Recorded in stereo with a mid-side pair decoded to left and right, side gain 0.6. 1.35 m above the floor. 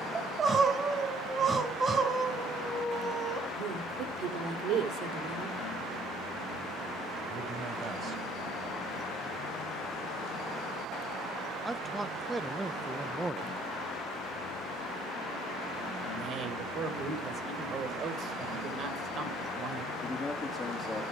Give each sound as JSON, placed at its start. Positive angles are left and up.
{"t": 0.1, "sound": "crying", "azimuth_deg": -30, "distance_m": 4.0}
{"t": 3.6, "sound": "a woman speaking", "azimuth_deg": -60, "distance_m": 4.5}
{"t": 7.3, "sound": "a man speaking", "azimuth_deg": -40, "distance_m": 6.5}
{"t": 11.7, "sound": "a man speaking", "azimuth_deg": -15, "distance_m": 1.1}
{"t": 16.1, "sound": "a man speaking", "azimuth_deg": -50, "distance_m": 4.5}
{"t": 20.0, "sound": "a man speaking", "azimuth_deg": 15, "distance_m": 3.0}